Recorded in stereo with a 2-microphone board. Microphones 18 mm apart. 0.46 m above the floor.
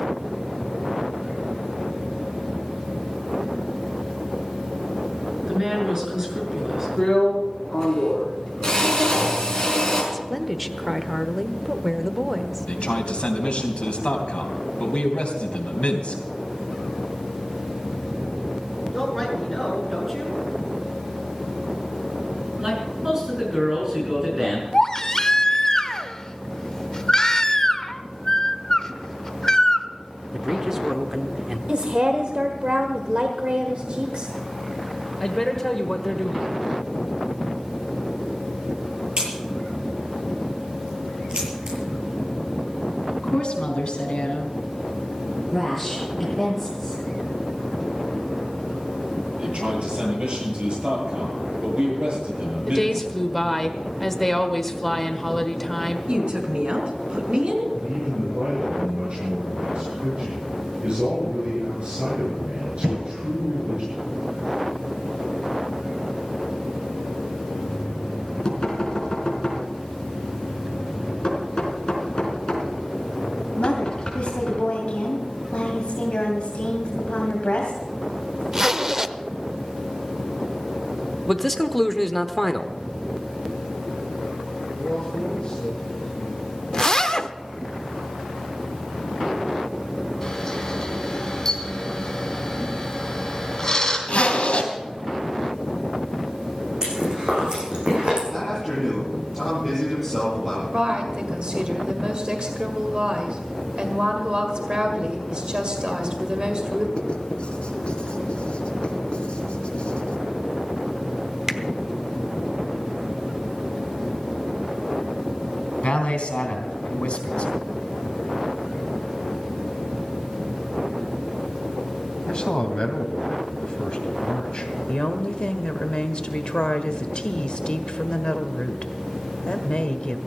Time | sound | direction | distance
5.5 | a woman speaking | 20° right (ahead or behind) | 6 m
7.0 | a drill | 35° left (ahead or behind) | 5.5 m
10.1 | a woman speaking | 5° left (ahead or behind) | 1.1 m
12.7 | a man speaking | 70° left (ahead or behind) | 3.5 m
18.9 | a man speaking | 10° left (ahead or behind) | 6.5 m
22.6 | a man speaking | 20° right (ahead or behind) | 6.5 m
24.7 | a baby crying | 25° left (ahead or behind) | 0.9 m
30.3 | a man speaking | 20° right (ahead or behind) | 1.2 m
31.7 | a woman speaking | 55° right (ahead or behind) | 1.2 m
35.2 | a man speaking | 15° left (ahead or behind) | 1.5 m
39.2 | a crack | 50° right (ahead or behind) | 7.5 m
43.1 | a woman speaking | 55° left (ahead or behind) | 4 m
45.5 | a woman speaking | 15° left (ahead or behind) | 9.5 m
49.4 | a man speaking | 60° right (ahead or behind) | 10 m
52.7 | a woman speaking | 15° left (ahead or behind) | 1.2 m
56.1 | a woman speaking | 55° right (ahead or behind) | 4 m
57.7 | a man speaking | 55° right (ahead or behind) | 8 m
62.8 | an explosion | 80° right | 9 m
67.5 | knocking | 45° left (ahead or behind) | 4.5 m
73.6 | a woman speaking | 70° left (ahead or behind) | 2.5 m
78.5 | a zipper | 30° right (ahead or behind) | 0.6 m
81.3 | a man speaking | 10° left (ahead or behind) | 1.1 m
84.7 | a man speaking | 40° left (ahead or behind) | 6.5 m
86.7 | a zipper | 30° left (ahead or behind) | 0.7 m
90.2 | a camera shutter | 30° left (ahead or behind) | 3.5 m
94.1 | a zipper | 70° left (ahead or behind) | 3.5 m
96.8 | chewing | 45° right (ahead or behind) | 8.5 m
98.3 | a man speaking | 5° right (ahead or behind) | 9.5 m
100.7 | a woman speaking | 50° right (ahead or behind) | 1.9 m
107.0 | writing | 70° left (ahead or behind) | 3.5 m
111.5 | a finger snap | 20° right (ahead or behind) | 1.1 m
115.8 | a man speaking | 65° left (ahead or behind) | 3.5 m
122.3 | a man speaking | 55° left (ahead or behind) | 3 m
124.9 | a woman speaking | 55° left (ahead or behind) | 1.5 m